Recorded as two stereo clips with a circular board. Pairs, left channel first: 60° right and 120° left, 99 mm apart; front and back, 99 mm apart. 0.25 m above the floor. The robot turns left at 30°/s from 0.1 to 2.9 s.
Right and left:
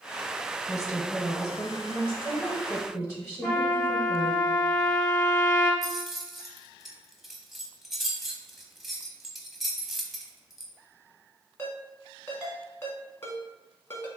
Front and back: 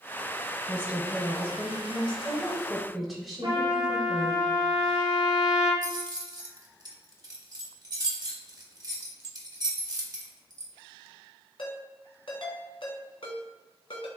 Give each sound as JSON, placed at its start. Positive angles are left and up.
{"t": 0.7, "sound": "a woman speaking", "azimuth_deg": -30, "distance_m": 1.0}
{"t": 3.4, "sound": "a trumpet", "azimuth_deg": -150, "distance_m": 1.7}
{"t": 5.8, "sound": "keys jangling", "azimuth_deg": -150, "distance_m": 0.9}
{"t": 11.6, "sound": "a ringtone", "azimuth_deg": 0, "distance_m": 1.4}